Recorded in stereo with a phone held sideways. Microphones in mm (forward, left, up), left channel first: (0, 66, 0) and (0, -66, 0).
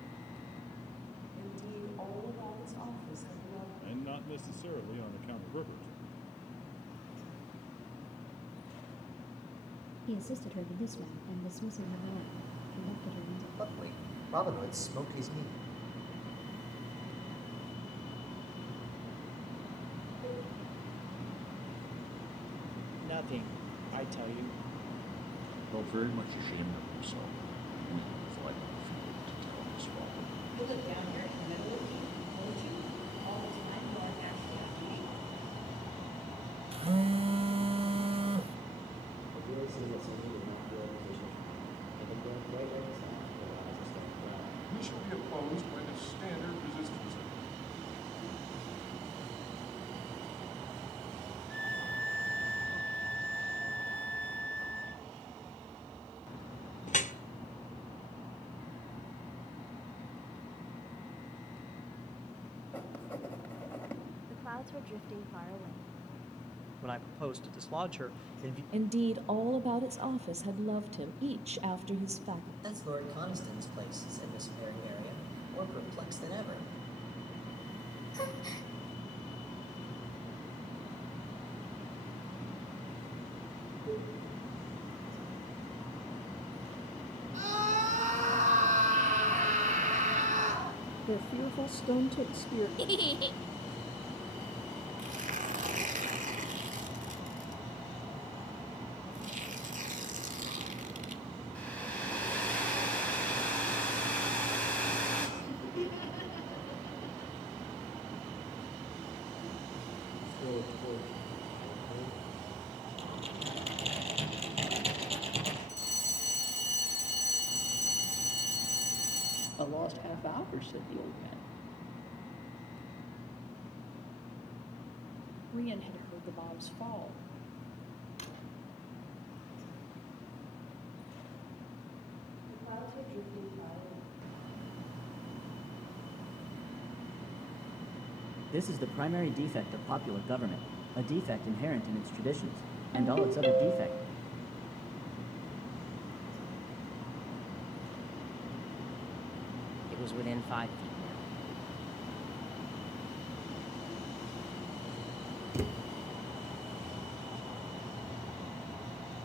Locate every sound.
1.4 s a woman speaking: 20° left (ahead or behind), 7.5 m
3.8 s a man speaking: 70° left (ahead or behind), 0.8 m
10.1 s a woman speaking: 55° left (ahead or behind), 1.6 m
13.6 s a man speaking: 25° right (ahead or behind), 3.5 m
20.2 s a cowbell: 70° right (ahead or behind), 4.5 m
23.0 s a woman speaking: 60° right (ahead or behind), 0.8 m
25.7 s a man speaking: 40° right (ahead or behind), 1.7 m
30.5 s a woman speaking: 70° right (ahead or behind), 7.5 m
36.7 s a phone buzzing: 45° right (ahead or behind), 0.7 m
39.3 s a man speaking: 60° right (ahead or behind), 3 m
44.7 s a man speaking: 5° left (ahead or behind), 5 m
51.5 s a violin: 10° left (ahead or behind), 0.6 m
56.9 s dripping: 70° left (ahead or behind), 0.7 m
62.7 s writing: 15° left (ahead or behind), 2.5 m
64.3 s a woman speaking: 10° right (ahead or behind), 0.9 m
66.8 s a man speaking: 10° right (ahead or behind), 0.7 m
68.7 s a woman speaking: 55° right (ahead or behind), 1.2 m
72.6 s a man speaking: 30° right (ahead or behind), 4 m
78.1 s a gasp: 30° left (ahead or behind), 1.7 m
83.9 s dishes clattering: 20° right (ahead or behind), 6.5 m
87.3 s a scream: 70° right (ahead or behind), 8.5 m
91.1 s a woman speaking: 40° left (ahead or behind), 0.6 m
92.8 s a giggle: 35° left (ahead or behind), 0.8 m
95.0 s tearing paper: 75° right (ahead or behind), 2 m
101.5 s a hair dryer: 10° left (ahead or behind), 7 m
105.4 s laughter: 20° left (ahead or behind), 9 m
110.2 s a man speaking: 70° left (ahead or behind), 2.5 m
113.0 s typing on a keyboard: 50° right (ahead or behind), 5 m
115.7 s a fire alarm: 60° right (ahead or behind), 5 m
119.6 s a man speaking: 60° left (ahead or behind), 2 m
125.5 s a woman speaking: 60° left (ahead or behind), 1.8 m
128.2 s a drawer: 55° left (ahead or behind), 4.5 m
132.5 s a woman speaking: 85° right, 5 m
138.5 s a man speaking: 20° right (ahead or behind), 1.0 m
142.9 s a ringtone: 55° right (ahead or behind), 1.6 m
149.9 s a man speaking: 5° right (ahead or behind), 0.7 m
155.5 s a thud: 20° right (ahead or behind), 0.7 m